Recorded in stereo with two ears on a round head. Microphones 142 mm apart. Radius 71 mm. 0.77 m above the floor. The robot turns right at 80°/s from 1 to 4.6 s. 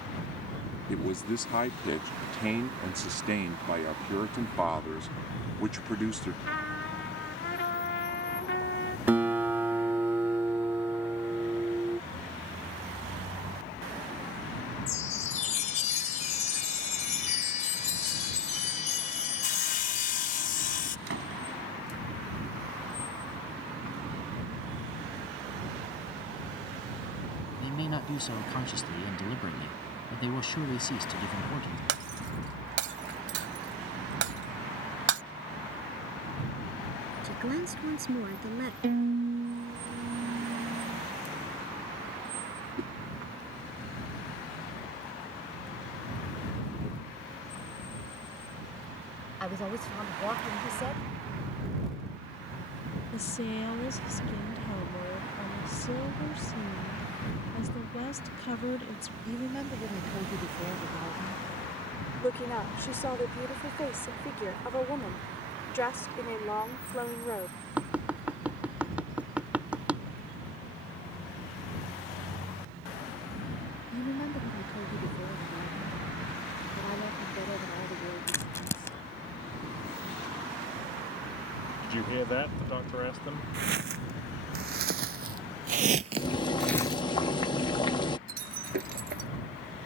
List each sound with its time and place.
0.9 s a man speaking: 70° left; by 6.3 s 5° right
6.5 s a trumpet: 75° left (ahead or behind)
9.1 s a guitar: 10° right (ahead or behind)
14.9 s a chime: 50° left (ahead or behind)
19.4 s sawing: 50° left (ahead or behind)
21.1 s a door slam: 85° right
27.6 s a man speaking: 30° left (ahead or behind)
31.9 s breaking glass: 85° right
37.2 s a woman speaking: 70° right (ahead or behind)
38.8 s a violin: 55° right (ahead or behind)
42.8 s a whoosh: 70° right (ahead or behind)
49.4 s a woman speaking: 5° left (ahead or behind)
53.1 s a woman speaking: 40° left (ahead or behind)
59.2 s a woman speaking: 5° right (ahead or behind)
62.2 s a woman speaking: 15° left (ahead or behind)
67.8 s tapping: 10° right (ahead or behind)
73.9 s a woman speaking: 55° left (ahead or behind)
78.3 s a crack: 15° left (ahead or behind)
81.8 s a man speaking: 30° left (ahead or behind)
83.5 s footsteps: 75° right (ahead or behind); by 87.0 s 35° left (ahead or behind)
86.2 s boiling: 30° left (ahead or behind)
88.3 s breaking glass: 60° right (ahead or behind)